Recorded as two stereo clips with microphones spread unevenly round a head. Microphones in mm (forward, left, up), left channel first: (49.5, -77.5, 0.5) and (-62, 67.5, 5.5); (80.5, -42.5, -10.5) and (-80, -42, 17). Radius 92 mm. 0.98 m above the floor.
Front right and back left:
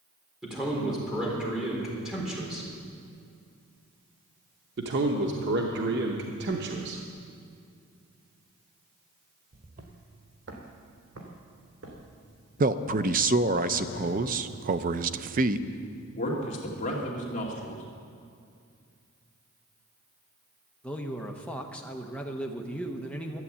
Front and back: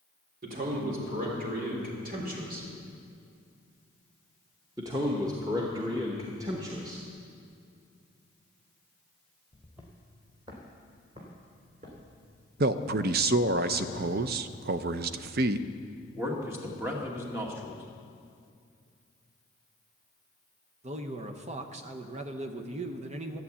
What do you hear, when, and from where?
0.4 s a man speaking: 145° right, 4 m
4.8 s a man speaking: 105° left, 0.9 m
9.5 s footsteps: 100° left, 1.5 m; by 12.5 s 130° left, 4 m
12.6 s a man speaking: 160° left, 0.5 m
16.2 s a man speaking: 105° right, 2.5 m
20.8 s a man speaking: 135° right, 0.9 m